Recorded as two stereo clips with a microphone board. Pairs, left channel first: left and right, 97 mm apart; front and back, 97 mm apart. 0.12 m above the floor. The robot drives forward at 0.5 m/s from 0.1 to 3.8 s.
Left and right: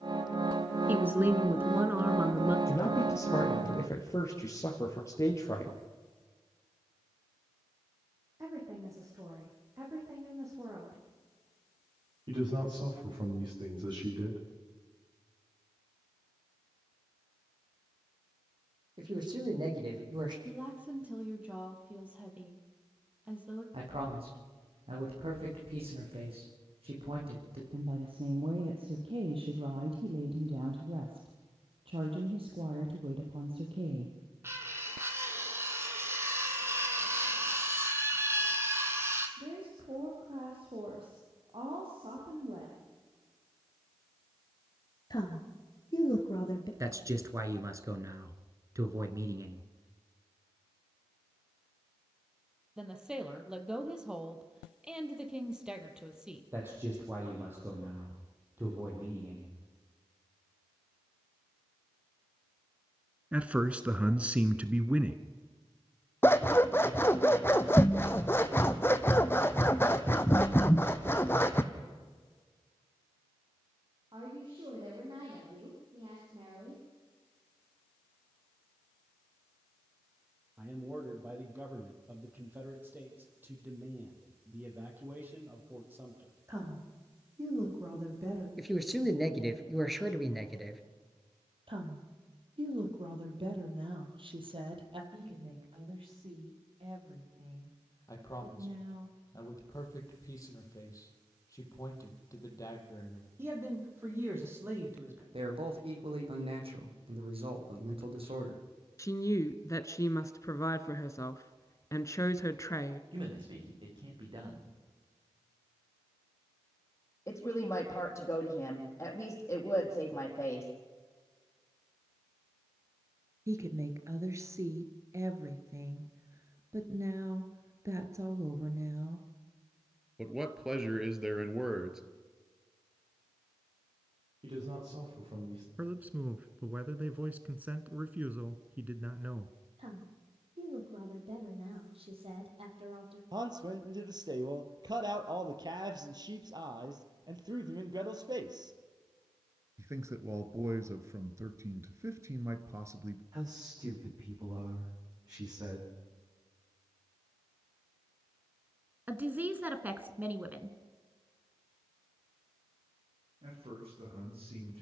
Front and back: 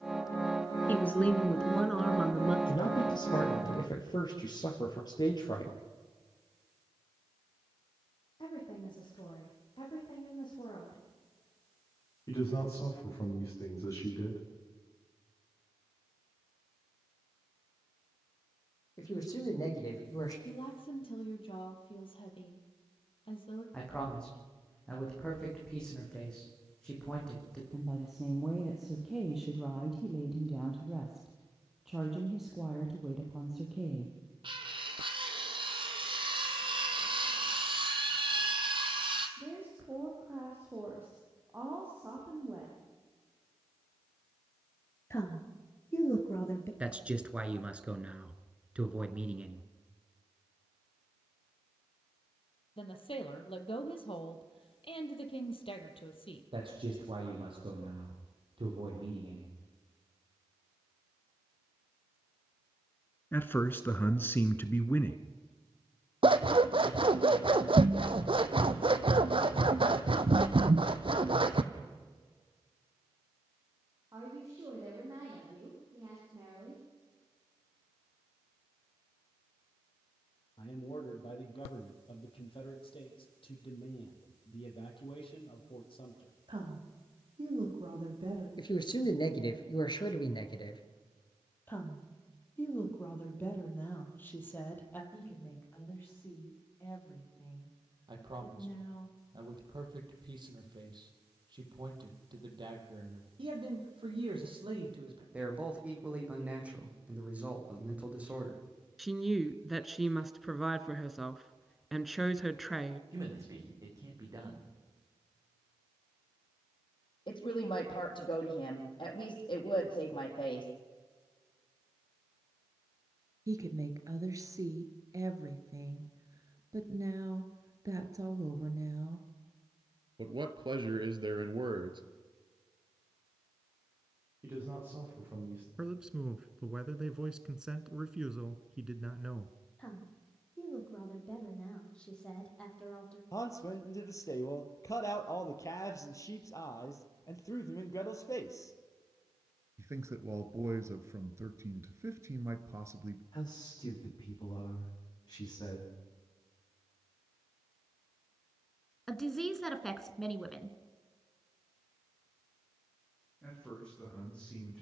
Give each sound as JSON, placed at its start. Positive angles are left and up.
{"t": 0.9, "sound": "a woman speaking", "azimuth_deg": -45, "distance_m": 1.7}
{"t": 2.7, "sound": "a man speaking", "azimuth_deg": 30, "distance_m": 3.5}
{"t": 8.4, "sound": "a woman speaking", "azimuth_deg": -35, "distance_m": 5.5}
{"t": 12.3, "sound": "a man speaking", "azimuth_deg": -55, "distance_m": 9.5}
{"t": 19.0, "sound": "a man speaking", "azimuth_deg": -50, "distance_m": 6.0}
{"t": 20.4, "sound": "a woman speaking", "azimuth_deg": -15, "distance_m": 3.5}
{"t": 23.7, "sound": "a man speaking", "azimuth_deg": -80, "distance_m": 6.0}
{"t": 27.7, "sound": "a woman speaking", "azimuth_deg": -90, "distance_m": 3.0}
{"t": 34.4, "sound": "cutlery clinking", "azimuth_deg": -155, "distance_m": 2.0}
{"t": 39.4, "sound": "a woman speaking", "azimuth_deg": -110, "distance_m": 5.5}
{"t": 45.1, "sound": "a woman speaking", "azimuth_deg": 60, "distance_m": 3.0}
{"t": 46.8, "sound": "a man speaking", "azimuth_deg": -110, "distance_m": 1.5}
{"t": 52.8, "sound": "a woman speaking", "azimuth_deg": -10, "distance_m": 3.5}
{"t": 56.5, "sound": "a man speaking", "azimuth_deg": -155, "distance_m": 4.5}
{"t": 63.3, "sound": "a man speaking", "azimuth_deg": -30, "distance_m": 1.2}
{"t": 66.2, "sound": "scissors", "azimuth_deg": 155, "distance_m": 1.1}
{"t": 74.1, "sound": "a woman speaking", "azimuth_deg": -125, "distance_m": 8.0}
{"t": 80.6, "sound": "a man speaking", "azimuth_deg": -20, "distance_m": 5.5}
{"t": 86.5, "sound": "a woman speaking", "azimuth_deg": -150, "distance_m": 5.5}
{"t": 88.6, "sound": "a man speaking", "azimuth_deg": 0, "distance_m": 2.5}
{"t": 91.7, "sound": "a woman speaking", "azimuth_deg": -70, "distance_m": 4.5}
{"t": 95.1, "sound": "a woman speaking", "azimuth_deg": -65, "distance_m": 9.0}
{"t": 98.1, "sound": "a man speaking", "azimuth_deg": 145, "distance_m": 4.5}
{"t": 103.4, "sound": "a man speaking", "azimuth_deg": -155, "distance_m": 5.5}
{"t": 105.3, "sound": "a man speaking", "azimuth_deg": -105, "distance_m": 5.0}
{"t": 109.0, "sound": "a woman speaking", "azimuth_deg": 95, "distance_m": 1.2}
{"t": 113.1, "sound": "a man speaking", "azimuth_deg": -125, "distance_m": 8.0}
{"t": 117.3, "sound": "a woman speaking", "azimuth_deg": 30, "distance_m": 4.5}
{"t": 123.5, "sound": "a woman speaking", "azimuth_deg": -140, "distance_m": 2.0}
{"t": 130.2, "sound": "a man speaking", "azimuth_deg": -175, "distance_m": 1.9}
{"t": 134.4, "sound": "a man speaking", "azimuth_deg": -115, "distance_m": 10.0}
{"t": 135.8, "sound": "a man speaking", "azimuth_deg": -115, "distance_m": 1.1}
{"t": 139.8, "sound": "a woman speaking", "azimuth_deg": -80, "distance_m": 5.5}
{"t": 143.3, "sound": "a man speaking", "azimuth_deg": -50, "distance_m": 2.5}
{"t": 149.8, "sound": "a man speaking", "azimuth_deg": -135, "distance_m": 1.6}
{"t": 153.3, "sound": "a man speaking", "azimuth_deg": -40, "distance_m": 9.0}
{"t": 159.1, "sound": "a woman speaking", "azimuth_deg": -80, "distance_m": 1.6}
{"t": 163.4, "sound": "a man speaking", "azimuth_deg": -80, "distance_m": 7.0}